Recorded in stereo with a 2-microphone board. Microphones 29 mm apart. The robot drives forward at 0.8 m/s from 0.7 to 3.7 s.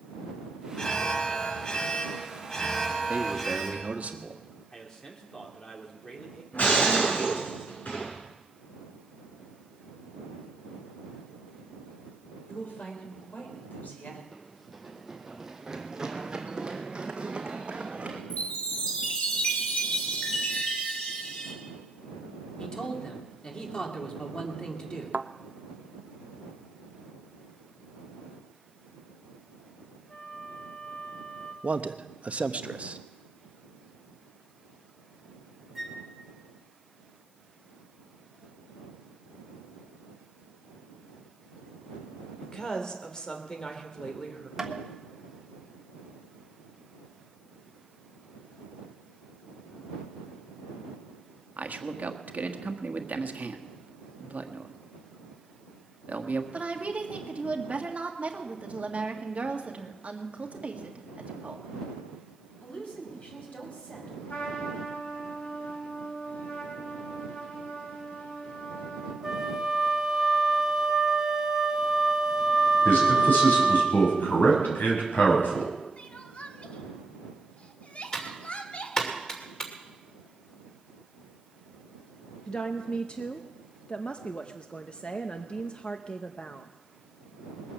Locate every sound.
0.8 s an alarm: 20° left (ahead or behind), 1.2 m; by 4.1 s 15° left (ahead or behind), 1.8 m
3.1 s a man speaking: 70° right (ahead or behind), 1.3 m; by 4.4 s 55° right (ahead or behind), 1.5 m
4.7 s a man speaking: 25° left (ahead or behind), 3 m
6.5 s breaking glass: 60° left (ahead or behind), 8 m
12.5 s a woman speaking: 75° left (ahead or behind), 4 m
14.3 s running footsteps: 10° left (ahead or behind), 1.9 m; by 18.2 s 40° right (ahead or behind), 3 m
18.3 s a chime: 45° left (ahead or behind), 3.5 m
22.6 s a man speaking: 30° left (ahead or behind), 2 m
25.1 s a thud: 65° right (ahead or behind), 0.6 m
30.1 s a flute: 35° left (ahead or behind), 5 m
31.6 s a man speaking: 50° right (ahead or behind), 0.8 m
35.8 s a flute: 5° left (ahead or behind), 2.5 m
42.4 s a woman speaking: 30° left (ahead or behind), 2.5 m
44.6 s tapping: 15° right (ahead or behind), 1.4 m
51.6 s a man speaking: 70° right (ahead or behind), 1.3 m
56.5 s a woman speaking: 50° right (ahead or behind), 1.9 m
62.6 s a woman speaking: 50° left (ahead or behind), 5 m
64.3 s a trumpet: 85° left, 4.5 m
69.2 s a flute: 15° right (ahead or behind), 2 m
72.8 s a man speaking: 85° left, 6 m
76.0 s crying: 45° left (ahead or behind), 1.1 m
78.1 s typing on a keyboard: 20° left (ahead or behind), 2.5 m
82.5 s a woman speaking: 40° left (ahead or behind), 0.7 m